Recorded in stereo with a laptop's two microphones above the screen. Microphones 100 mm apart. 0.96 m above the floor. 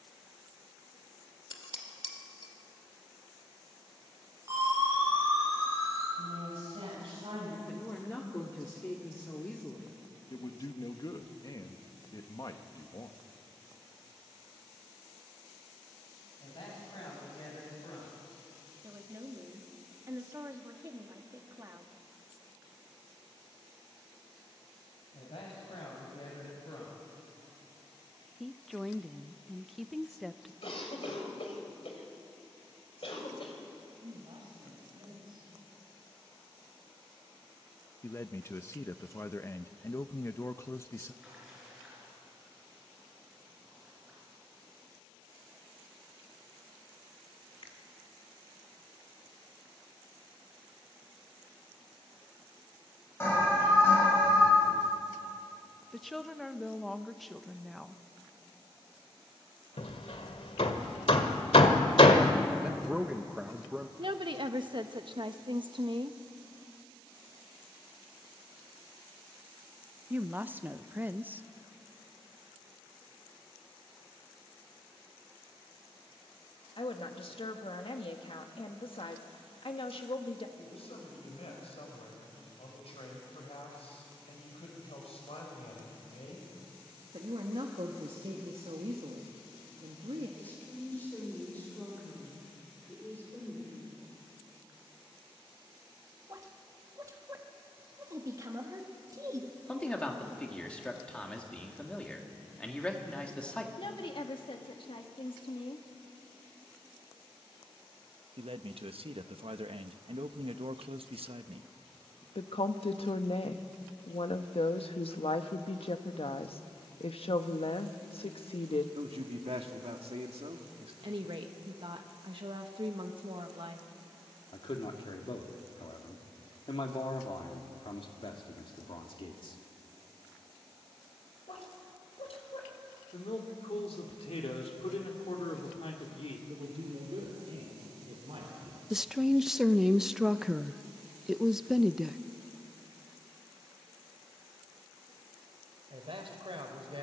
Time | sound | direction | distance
1.5 | dishes clattering | 55° left (ahead or behind) | 2.5 m
4.5 | a siren | 25° right (ahead or behind) | 7.5 m
6.2 | a woman speaking | 75° right (ahead or behind) | 6.5 m
7.7 | a woman speaking | 20° left (ahead or behind) | 2.5 m
10.3 | a man speaking | 40° left (ahead or behind) | 1.6 m
16.4 | a man speaking | 55° left (ahead or behind) | 7 m
18.8 | a woman speaking | 30° right (ahead or behind) | 1.6 m
25.1 | a man speaking | 65° left (ahead or behind) | 4.5 m
28.4 | a woman speaking | centre (ahead or behind) | 0.6 m
30.6 | a cough | 65° left (ahead or behind) | 4.5 m
34.0 | a woman speaking | 50° right (ahead or behind) | 6 m
38.0 | a man speaking | 30° left (ahead or behind) | 0.7 m
41.2 | a splash | 5° right (ahead or behind) | 7.5 m
47.6 | a finger snap | 65° left (ahead or behind) | 2 m
53.2 | an alarm | 25° left (ahead or behind) | 7.5 m
55.9 | a woman speaking | centre (ahead or behind) | 0.8 m
59.8 | hammering | 70° left (ahead or behind) | 1.9 m
62.6 | a man speaking | 10° right (ahead or behind) | 0.7 m
64.0 | a woman speaking | 50° right (ahead or behind) | 1.1 m
70.1 | a woman speaking | 20° right (ahead or behind) | 0.5 m
76.8 | a woman speaking | 65° left (ahead or behind) | 1.8 m
80.6 | a man speaking | 80° left | 5.5 m
87.1 | a woman speaking | 65° right (ahead or behind) | 1.6 m
90.4 | a woman speaking | 15° left (ahead or behind) | 4 m
96.3 | a woman speaking | 35° right (ahead or behind) | 1.8 m
99.7 | a man speaking | 10° left (ahead or behind) | 1.7 m
103.8 | a woman speaking | 60° left (ahead or behind) | 1.8 m
108.4 | a man speaking | 70° right (ahead or behind) | 0.8 m
112.3 | a woman speaking | 70° left (ahead or behind) | 1.1 m
119.0 | a man speaking | 70° right (ahead or behind) | 1.8 m
121.0 | a woman speaking | 55° right (ahead or behind) | 1.2 m
124.5 | a man speaking | 60° left (ahead or behind) | 2.0 m
131.5 | a woman speaking | 75° left (ahead or behind) | 5 m
133.1 | a man speaking | 80° left | 2.5 m
136.5 | a man speaking | 80° right | 3.5 m
138.9 | a woman speaking | 5° right (ahead or behind) | 0.6 m
145.9 | a man speaking | 65° right (ahead or behind) | 4 m